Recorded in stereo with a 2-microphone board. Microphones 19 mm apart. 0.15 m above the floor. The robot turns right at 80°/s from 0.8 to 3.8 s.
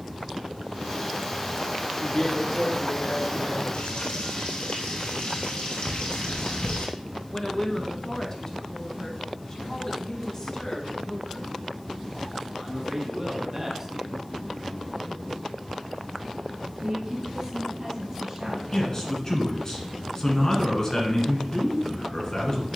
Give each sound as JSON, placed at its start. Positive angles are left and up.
{"t": 2.0, "sound": "a man speaking", "azimuth_deg": 125, "distance_m": 1.7}
{"t": 3.7, "sound": "frying", "side_deg": 65, "distance_m": 1.7}
{"t": 5.9, "sound": "footsteps", "side_deg": 85, "distance_m": 0.6}
{"t": 7.3, "sound": "a woman speaking", "side_deg": 30, "distance_m": 1.2}
{"t": 12.6, "sound": "a man speaking", "side_deg": -20, "distance_m": 1.5}
{"t": 16.8, "sound": "a woman speaking", "side_deg": -30, "distance_m": 1.6}
{"t": 18.7, "sound": "a man speaking", "side_deg": 30, "distance_m": 1.6}